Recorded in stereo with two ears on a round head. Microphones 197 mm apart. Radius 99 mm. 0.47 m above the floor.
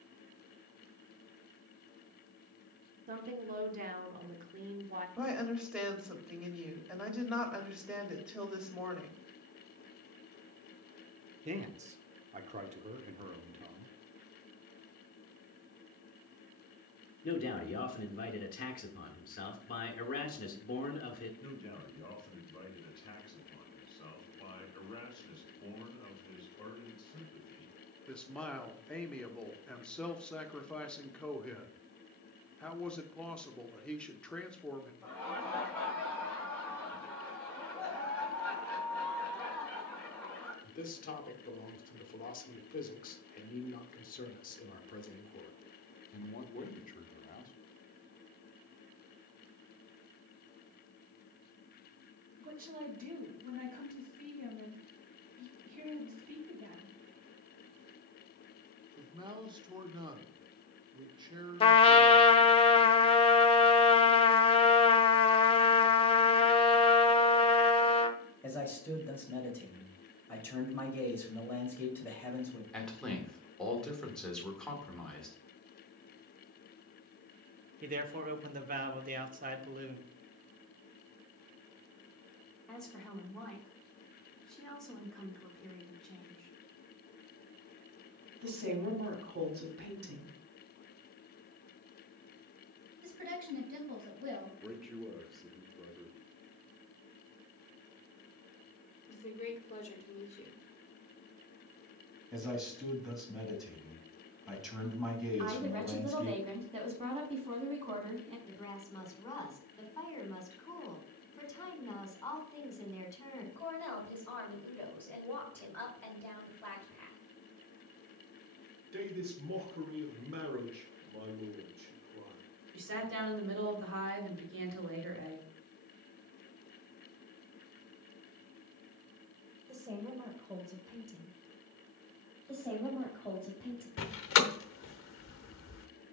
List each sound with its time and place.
3.1 s a woman speaking: 35° right (ahead or behind), 1.1 m
5.2 s a woman speaking: 5° right (ahead or behind), 1.6 m
11.4 s a man speaking: 30° right (ahead or behind), 0.8 m
17.2 s a man speaking: 40° left (ahead or behind), 1.1 m
21.4 s a man speaking: 20° left (ahead or behind), 1.9 m
28.1 s a man speaking: 5° left (ahead or behind), 0.7 m
35.0 s laughter: 5° left (ahead or behind), 1.3 m
40.6 s a man speaking: 40° left (ahead or behind), 1.1 m
46.1 s a man speaking: 35° left (ahead or behind), 0.8 m
52.4 s a woman speaking: 40° right (ahead or behind), 3 m
59.0 s a man speaking: 20° right (ahead or behind), 0.9 m
61.6 s a trumpet: 25° left (ahead or behind), 0.7 m
68.4 s a man speaking: 10° left (ahead or behind), 2 m
72.7 s a man speaking: 5° left (ahead or behind), 1.5 m
77.8 s a man speaking: 35° right (ahead or behind), 0.9 m
82.7 s a woman speaking: 5° left (ahead or behind), 1.5 m
88.4 s a woman speaking: 50° right (ahead or behind), 2.5 m
93.0 s a woman speaking: 40° right (ahead or behind), 3 m
94.6 s a man speaking: centre (ahead or behind), 1.1 m
99.1 s a woman speaking: 30° left (ahead or behind), 1.4 m
102.3 s a man speaking: centre (ahead or behind), 3 m
105.4 s a woman speaking: 25° right (ahead or behind), 3 m
108.5 s a woman speaking: 15° left (ahead or behind), 2 m
113.5 s a woman speaking: 10° left (ahead or behind), 2.5 m
118.9 s a man speaking: 45° right (ahead or behind), 1.6 m
122.7 s a woman speaking: 55° right (ahead or behind), 2 m
129.7 s a woman speaking: 15° right (ahead or behind), 2 m
132.5 s a woman speaking: 5° left (ahead or behind), 2.5 m
134.0 s a door slam: 60° left (ahead or behind), 0.9 m